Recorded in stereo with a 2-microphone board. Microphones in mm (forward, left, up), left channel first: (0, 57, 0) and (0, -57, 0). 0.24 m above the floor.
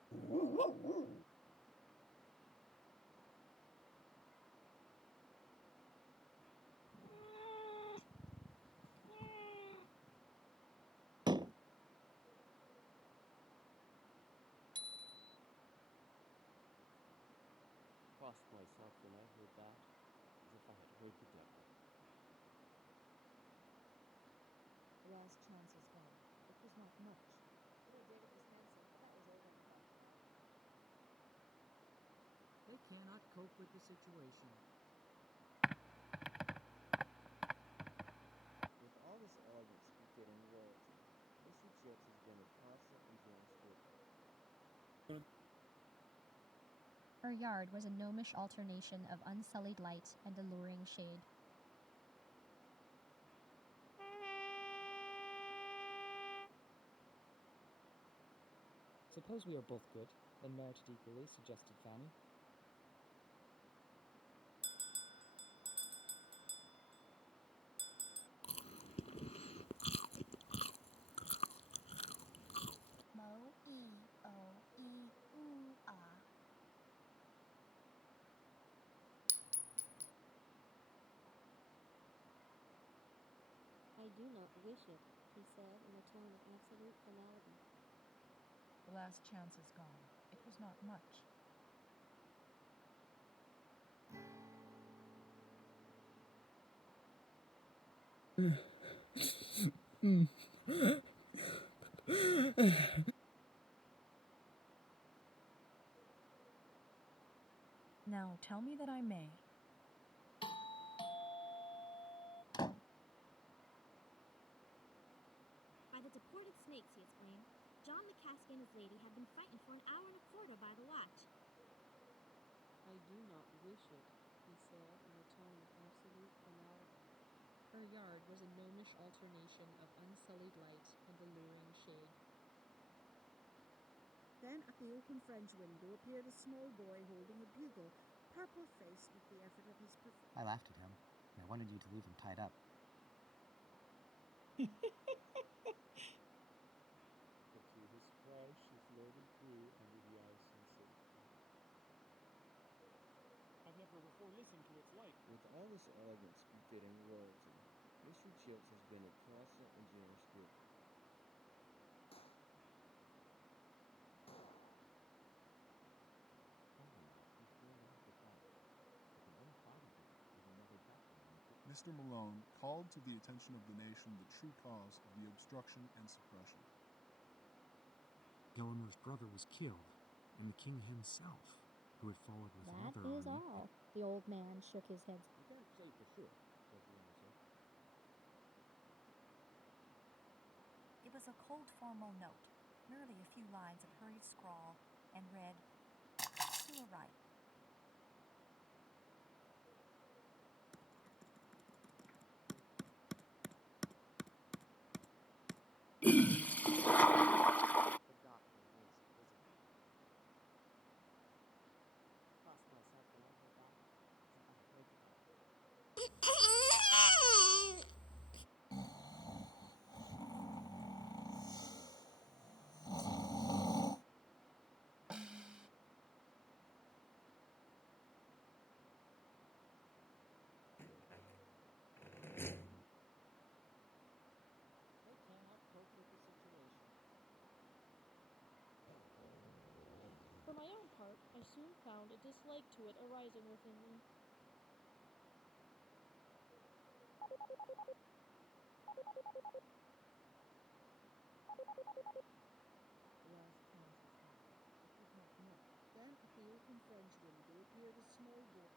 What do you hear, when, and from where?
0.1 s a dog barking: 85° left
6.9 s a cat meowing: 60° left (ahead or behind)
11.3 s a door slam: 40° right (ahead or behind)
14.8 s a bicycle bell: 40° right (ahead or behind)
18.2 s a woman speaking: 60° right (ahead or behind)
25.0 s a woman speaking: 75° right (ahead or behind)
27.9 s a woman speaking: 70° right (ahead or behind)
32.7 s a man speaking: 35° right (ahead or behind)
35.6 s typing on a keyboard: 5° right (ahead or behind)
38.8 s a man speaking: 75° right (ahead or behind)
45.1 s a bicycle bell: 50° right (ahead or behind)
47.2 s a woman speaking: 35° right (ahead or behind)
54.0 s a trumpet: 10° left (ahead or behind)
59.1 s a man speaking: 50° left (ahead or behind)
64.6 s a bell: 55° right (ahead or behind)
68.4 s chewing: 70° left (ahead or behind)
73.1 s a woman speaking: 25° left (ahead or behind)
79.3 s a clink: 20° right (ahead or behind)
84.0 s a woman speaking: 70° right (ahead or behind)
88.9 s a woman speaking: 10° left (ahead or behind)
94.1 s a guitar: 25° right (ahead or behind)
98.4 s crying: 55° left (ahead or behind)
108.1 s a woman speaking: 15° left (ahead or behind)
110.4 s a doorbell: 50° left (ahead or behind)
112.5 s a door slam: 40° left (ahead or behind)
115.9 s a woman speaking: 65° left (ahead or behind)
122.8 s a woman speaking: centre (ahead or behind)
127.7 s a woman speaking: 45° right (ahead or behind)
134.4 s a woman speaking: 25° right (ahead or behind)
140.3 s a man speaking: 40° right (ahead or behind)
144.6 s a giggle: 75° right (ahead or behind)
147.5 s a man speaking: 60° right (ahead or behind)
153.7 s a man speaking: 15° right (ahead or behind)
155.3 s a man speaking: 75° right (ahead or behind)
162.1 s a gunshot: 60° left (ahead or behind)
166.8 s a man speaking: 60° left (ahead or behind)
171.7 s a man speaking: 30° left (ahead or behind)
178.6 s a man speaking: 45° left (ahead or behind)
182.6 s a woman speaking: 85° right
185.4 s a man speaking: 40° right (ahead or behind)
191.0 s a woman speaking: 20° right (ahead or behind)
196.2 s a splash: centre (ahead or behind)
200.7 s typing on a keyboard: 5° left (ahead or behind)
206.0 s a toilet flushing: 15° left (ahead or behind)
208.1 s a man speaking: centre (ahead or behind)
212.4 s a woman speaking: 55° right (ahead or behind)
216.0 s a baby crying: 50° left (ahead or behind)
218.7 s snoring: 35° left (ahead or behind)
225.1 s a snare drum: 10° right (ahead or behind)
230.8 s a rattle: 20° left (ahead or behind)
235.1 s a man speaking: 70° right (ahead or behind)
238.9 s a zipper: 60° left (ahead or behind)
240.5 s a woman speaking: 50° left (ahead or behind)
247.2 s a phone ringing: 45° left (ahead or behind)
253.2 s a woman speaking: 55° right (ahead or behind)
255.9 s a woman speaking: 35° right (ahead or behind)